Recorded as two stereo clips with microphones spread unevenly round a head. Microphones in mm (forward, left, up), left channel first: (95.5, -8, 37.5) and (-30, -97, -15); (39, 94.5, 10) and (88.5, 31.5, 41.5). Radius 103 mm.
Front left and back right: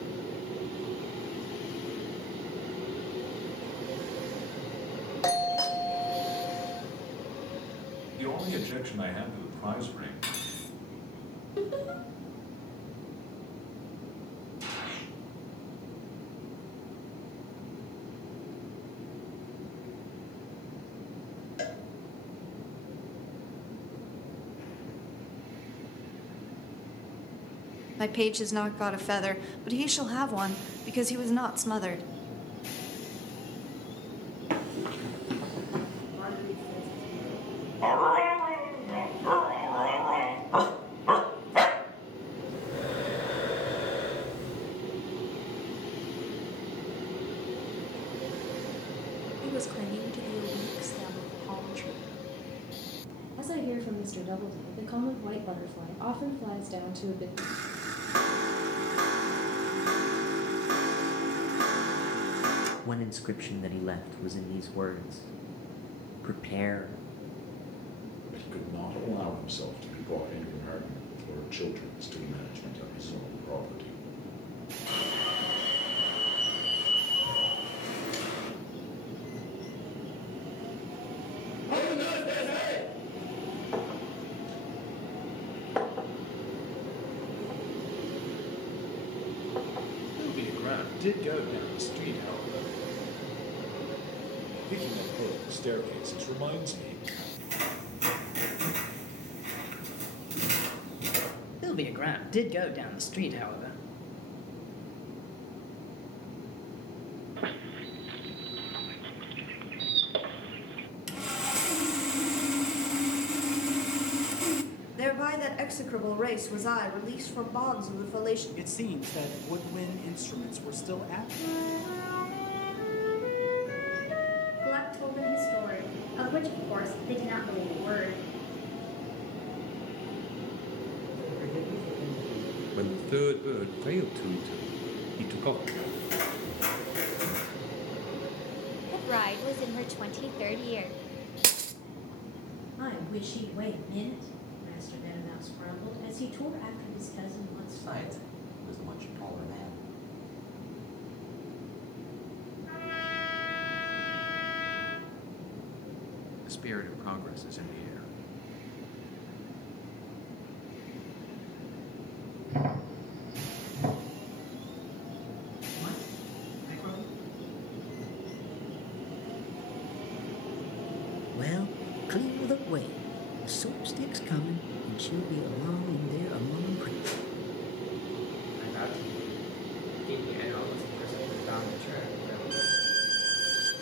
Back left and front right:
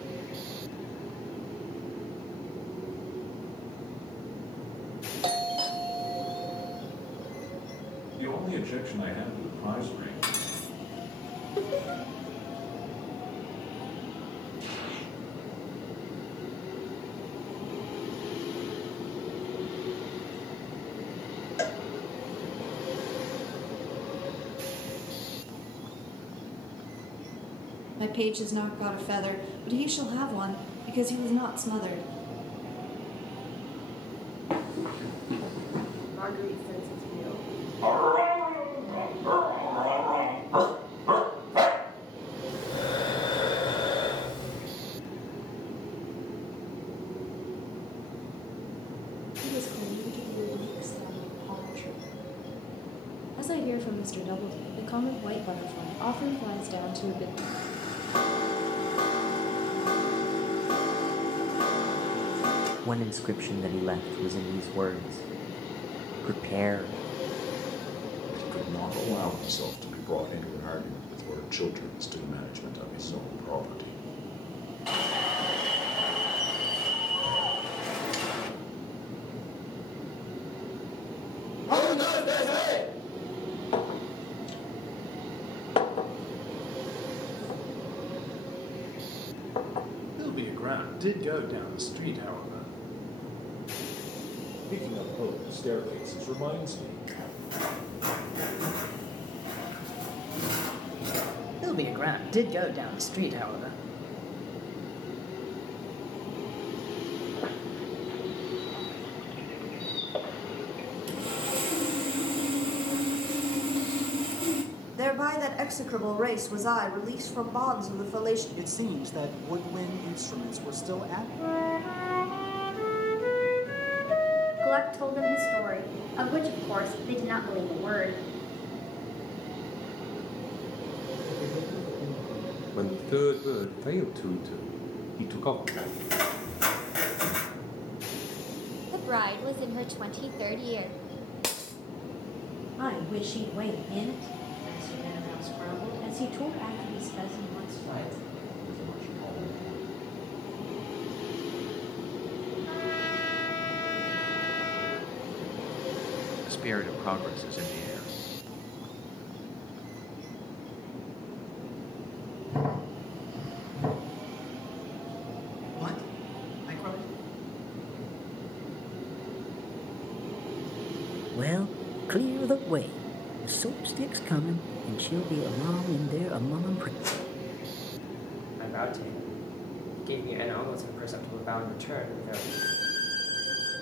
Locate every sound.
5.2 s a doorbell: 45° right, 1.1 m
8.2 s a man speaking: 90° right, 4 m
10.2 s cutlery clinking: 65° left, 2.5 m
11.6 s laughter: 80° left, 2.5 m
14.6 s a gunshot: 75° right, 4 m
21.6 s a cowbell: 90° left, 0.8 m
28.0 s a woman speaking: 55° right, 1.0 m
34.5 s running footsteps: 110° right, 1.6 m; by 36.0 s 75° right, 3.5 m
36.1 s a woman speaking: 55° left, 1.8 m
37.8 s a dog barking: 45° right, 2 m
42.5 s breathing: 90° left, 2 m
49.4 s a woman speaking: 60° right, 1.8 m
53.4 s a woman speaking: 150° left, 1.1 m
57.4 s a chime: 170° right, 0.8 m
62.9 s a man speaking: 20° left, 0.5 m
68.3 s a man speaking: 100° left, 1.7 m
74.9 s an alarm: 40° left, 4.5 m
81.7 s a shout: 85° left, 1.5 m
83.7 s a clink: 115° left, 0.6 m
90.2 s a man speaking: 15° right, 1.7 m
94.7 s a man speaking: 130° right, 1.3 m
97.1 s a squeak: 95° right, 2.5 m
101.6 s a man speaking: straight ahead, 1.2 m
107.4 s a squeak: 140° right, 0.5 m
111.1 s sawing: 55° right, 1.3 m
115.0 s a woman speaking: straight ahead, 1.4 m
118.5 s a man speaking: 5° right, 1.0 m
121.4 s a flute: 45° left, 2.5 m
124.6 s a woman speaking: 25° left, 3.5 m
131.1 s a man speaking: 120° right, 1.8 m
132.7 s a man speaking: straight behind, 0.7 m
135.7 s a squeak: 30° left, 3 m
138.9 s a woman speaking: 20° right, 0.7 m
141.4 s breaking glass: 110° right, 0.6 m
142.8 s a woman speaking: 25° left, 1.5 m
147.7 s a man speaking: 75° right, 4 m
152.7 s a trumpet: 70° left, 4.5 m
156.4 s a man speaking: 60° left, 0.7 m
162.5 s a crack: 100° right, 1.4 m
165.8 s a man speaking: 50° left, 4.5 m
171.3 s a man speaking: 30° left, 0.6 m
177.0 s a whoosh: 70° left, 2 m
178.6 s a man speaking: 80° left, 2.5 m
182.5 s a violin: 105° right, 1.1 m